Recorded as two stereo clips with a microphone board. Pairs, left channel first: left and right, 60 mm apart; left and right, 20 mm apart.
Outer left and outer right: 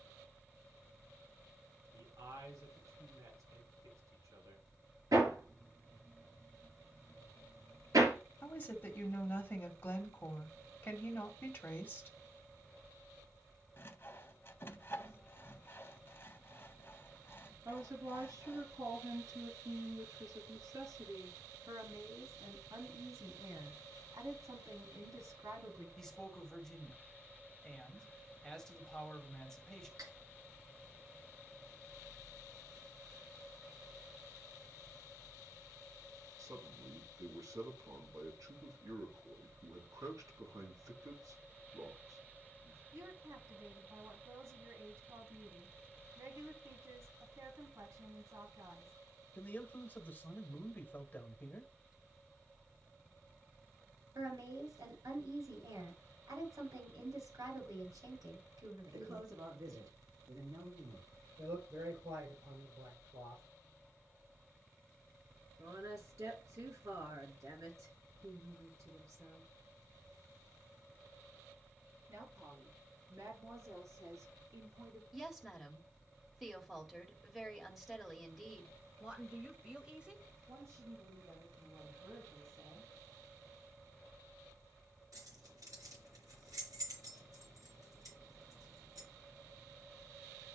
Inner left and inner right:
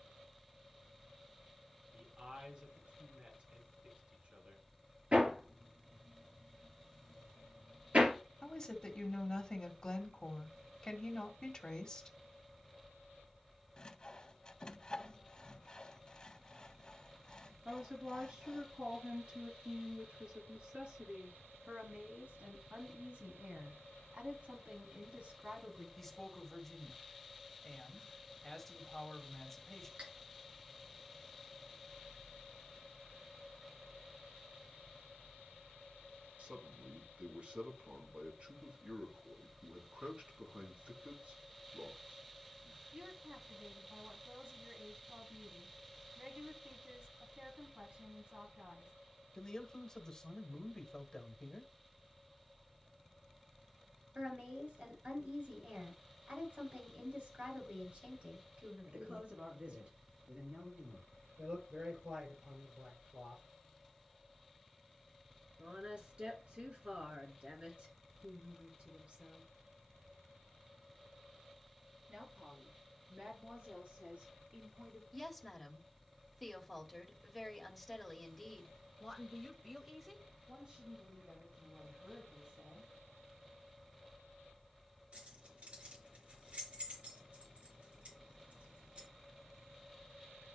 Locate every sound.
1.9 s a man speaking: 70° right (ahead or behind), 4 m
5.1 s hammering: 85° right, 4.5 m
8.4 s a woman speaking: 30° left (ahead or behind), 1.7 m
13.8 s sawing: 40° left (ahead or behind), 0.7 m
17.6 s a woman speaking: 65° right (ahead or behind), 4.5 m
21.7 s a woman speaking: 70° right (ahead or behind), 3 m
26.0 s a man speaking: 10° left (ahead or behind), 1.9 m
30.0 s cutlery clinking: 80° right, 3 m
36.4 s a man speaking: 70° right (ahead or behind), 3.5 m
42.9 s a woman speaking: 55° right (ahead or behind), 3 m
49.3 s a man speaking: 30° left (ahead or behind), 1.3 m
54.1 s a woman speaking: 80° right, 6 m
58.9 s a woman speaking: 75° right (ahead or behind), 6.5 m
61.4 s a man speaking: 55° right (ahead or behind), 6 m
65.6 s a woman speaking: 65° right (ahead or behind), 4 m
72.1 s a woman speaking: 65° right (ahead or behind), 5 m
75.1 s a woman speaking: 5° right (ahead or behind), 1.7 m
79.0 s a woman speaking: 15° right (ahead or behind), 1.3 m
80.5 s a woman speaking: 55° right (ahead or behind), 3.5 m
85.1 s keys jangling: 80° right, 4 m